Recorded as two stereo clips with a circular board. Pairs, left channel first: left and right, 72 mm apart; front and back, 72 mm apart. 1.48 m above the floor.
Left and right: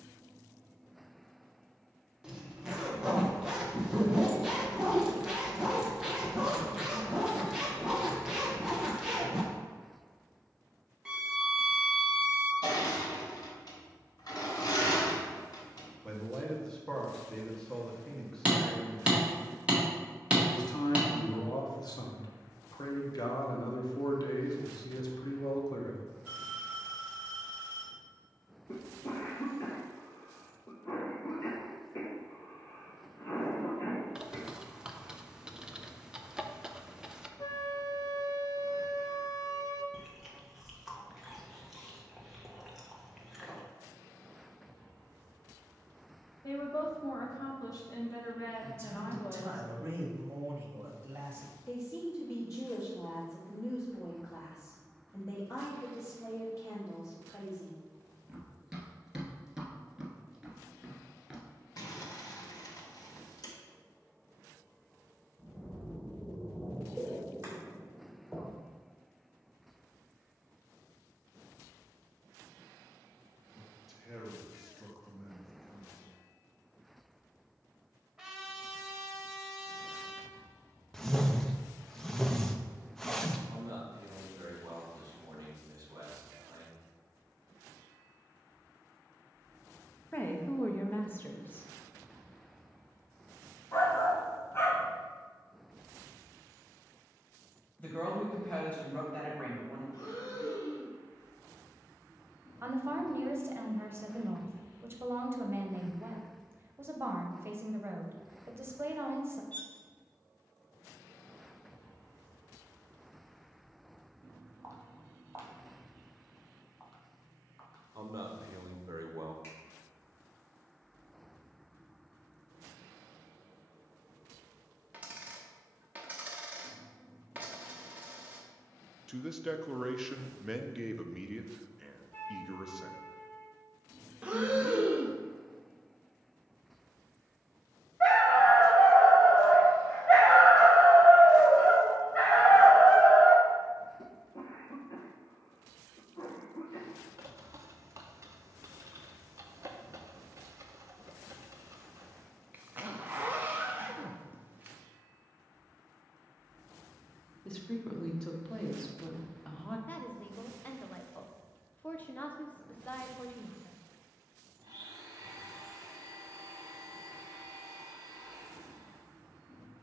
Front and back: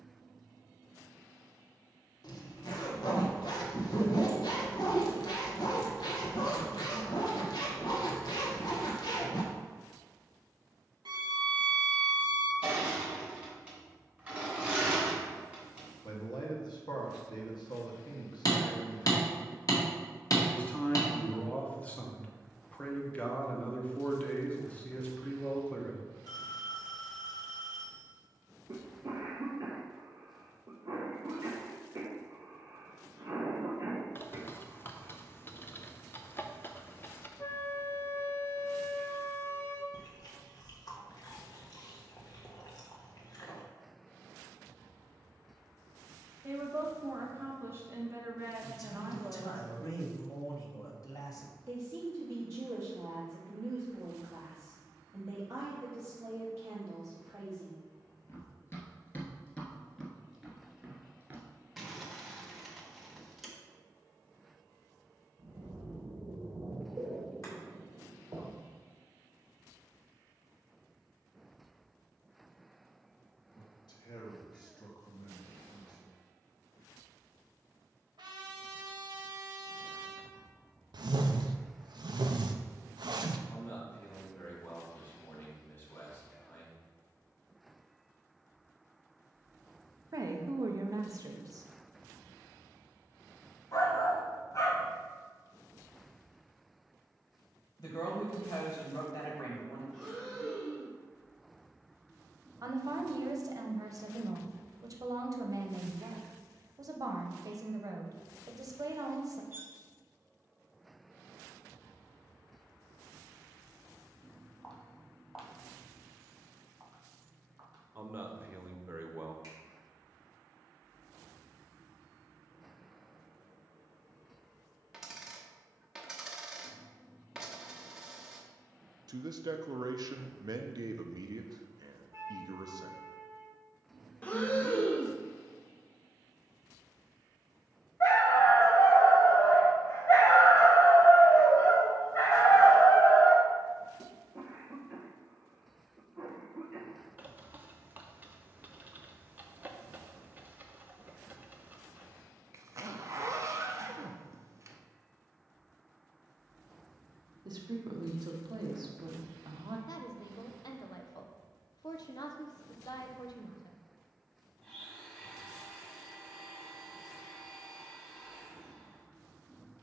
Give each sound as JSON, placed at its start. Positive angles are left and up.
{"t": 2.2, "sound": "a zipper", "azimuth_deg": -10, "distance_m": 1.3}
{"t": 11.1, "sound": "a violin", "azimuth_deg": -170, "distance_m": 0.8}
{"t": 12.6, "sound": "crushing", "azimuth_deg": 110, "distance_m": 3.0}
{"t": 16.0, "sound": "a man speaking", "azimuth_deg": 10, "distance_m": 1.4}
{"t": 18.4, "sound": "hammering", "azimuth_deg": -20, "distance_m": 1.7}
{"t": 20.4, "sound": "a man speaking", "azimuth_deg": 70, "distance_m": 1.2}
{"t": 26.3, "sound": "a phone ringing", "azimuth_deg": -20, "distance_m": 2.5}
{"t": 28.7, "sound": "a cough", "azimuth_deg": 135, "distance_m": 1.1}
{"t": 34.1, "sound": "a bird", "azimuth_deg": -20, "distance_m": 0.5}
{"t": 37.4, "sound": "a flute", "azimuth_deg": 55, "distance_m": 0.5}
{"t": 39.9, "sound": "chewing", "azimuth_deg": -5, "distance_m": 1.2}
{"t": 46.4, "sound": "a woman speaking", "azimuth_deg": 125, "distance_m": 1.5}
{"t": 48.6, "sound": "a man speaking", "azimuth_deg": -35, "distance_m": 1.5}
{"t": 51.7, "sound": "a woman speaking", "azimuth_deg": 130, "distance_m": 2.5}
{"t": 58.3, "sound": "running footsteps", "azimuth_deg": -15, "distance_m": 1.9}
{"t": 61.8, "sound": "crumpling", "azimuth_deg": 90, "distance_m": 1.2}
{"t": 65.4, "sound": "a splash", "azimuth_deg": 165, "distance_m": 1.5}
{"t": 67.4, "sound": "chopping", "azimuth_deg": -40, "distance_m": 2.5}
{"t": 73.5, "sound": "a man speaking", "azimuth_deg": 0, "distance_m": 1.6}
{"t": 78.2, "sound": "a trumpet", "azimuth_deg": 180, "distance_m": 1.3}
{"t": 80.9, "sound": "a whoosh", "azimuth_deg": 175, "distance_m": 0.5}
{"t": 83.5, "sound": "a man speaking", "azimuth_deg": -55, "distance_m": 2.0}
{"t": 90.1, "sound": "a woman speaking", "azimuth_deg": 150, "distance_m": 0.9}
{"t": 93.7, "sound": "a shout", "azimuth_deg": 35, "distance_m": 1.1}
{"t": 97.8, "sound": "a woman speaking", "azimuth_deg": 15, "distance_m": 1.9}
{"t": 99.9, "sound": "breathing", "azimuth_deg": 95, "distance_m": 2.0}
{"t": 102.6, "sound": "a woman speaking", "azimuth_deg": -145, "distance_m": 1.0}
{"t": 109.5, "sound": "cutlery clinking", "azimuth_deg": 145, "distance_m": 0.7}
{"t": 114.6, "sound": "footsteps", "azimuth_deg": -65, "distance_m": 2.0}
{"t": 118.0, "sound": "a man speaking", "azimuth_deg": -120, "distance_m": 0.8}
{"t": 119.4, "sound": "a finger snap", "azimuth_deg": 145, "distance_m": 2.0}
{"t": 124.9, "sound": "a dropped coin", "azimuth_deg": -105, "distance_m": 1.0}
{"t": 129.1, "sound": "a man speaking", "azimuth_deg": -170, "distance_m": 0.6}
{"t": 132.1, "sound": "a flute", "azimuth_deg": 145, "distance_m": 1.5}
{"t": 134.2, "sound": "breathing", "azimuth_deg": -40, "distance_m": 0.6}
{"t": 138.0, "sound": "a dog barking", "azimuth_deg": 15, "distance_m": 1.3}
{"t": 144.0, "sound": "a cough", "azimuth_deg": 110, "distance_m": 1.2}
{"t": 147.2, "sound": "a bird", "azimuth_deg": -120, "distance_m": 0.7}
{"t": 152.5, "sound": "a zipper", "azimuth_deg": -150, "distance_m": 0.6}
{"t": 157.4, "sound": "a woman speaking", "azimuth_deg": 170, "distance_m": 1.1}
{"t": 159.9, "sound": "a woman speaking", "azimuth_deg": 25, "distance_m": 0.7}
{"t": 164.6, "sound": "a blender", "azimuth_deg": -75, "distance_m": 1.6}